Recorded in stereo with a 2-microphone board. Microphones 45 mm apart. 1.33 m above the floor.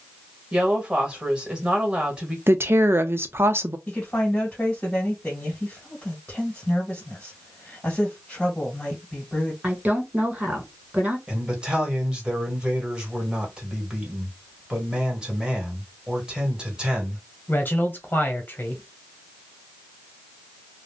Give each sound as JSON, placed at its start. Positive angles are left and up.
{"t": 0.5, "sound": "a woman speaking", "side_deg": -20, "distance_m": 1.4}
{"t": 2.5, "sound": "a woman speaking", "side_deg": -60, "distance_m": 0.5}
{"t": 3.9, "sound": "a woman speaking", "side_deg": 30, "distance_m": 1.4}
{"t": 9.6, "sound": "a woman speaking", "side_deg": -30, "distance_m": 1.4}
{"t": 11.3, "sound": "a man speaking", "side_deg": -20, "distance_m": 1.4}
{"t": 17.5, "sound": "a man speaking", "side_deg": 45, "distance_m": 0.9}